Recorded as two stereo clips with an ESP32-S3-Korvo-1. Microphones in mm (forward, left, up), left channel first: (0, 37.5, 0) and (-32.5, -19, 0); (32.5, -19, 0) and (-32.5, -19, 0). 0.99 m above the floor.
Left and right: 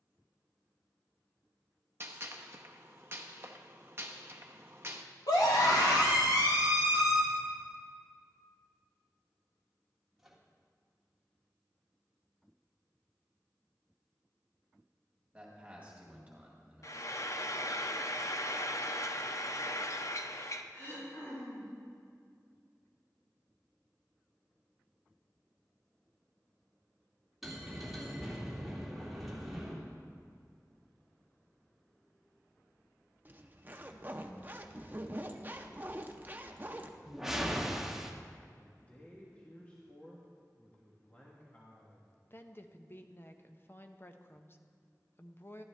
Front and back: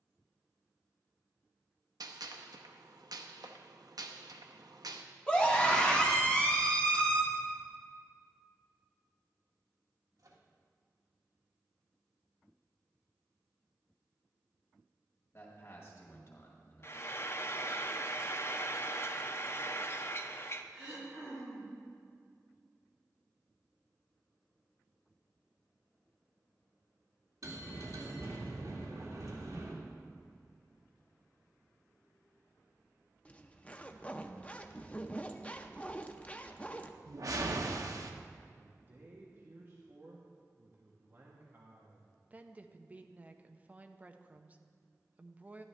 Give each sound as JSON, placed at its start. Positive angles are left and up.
{"t": 2.0, "sound": "a gunshot", "azimuth_deg": -175, "distance_m": 0.8}
{"t": 5.3, "sound": "a scream", "azimuth_deg": 70, "distance_m": 2.5}
{"t": 10.2, "sound": "a microwave", "azimuth_deg": 155, "distance_m": 1.6}
{"t": 15.3, "sound": "a man speaking", "azimuth_deg": -50, "distance_m": 2.0}
{"t": 16.8, "sound": "frying", "azimuth_deg": 40, "distance_m": 0.5}
{"t": 20.7, "sound": "throat clearing", "azimuth_deg": 100, "distance_m": 4.5}
{"t": 27.4, "sound": "a bell", "azimuth_deg": 150, "distance_m": 2.0}
{"t": 33.2, "sound": "a zipper", "azimuth_deg": -65, "distance_m": 0.5}
{"t": 37.1, "sound": "a whoosh", "azimuth_deg": 160, "distance_m": 0.8}
{"t": 38.6, "sound": "a man speaking", "azimuth_deg": 130, "distance_m": 1.2}
{"t": 42.3, "sound": "a woman speaking", "azimuth_deg": 115, "distance_m": 0.6}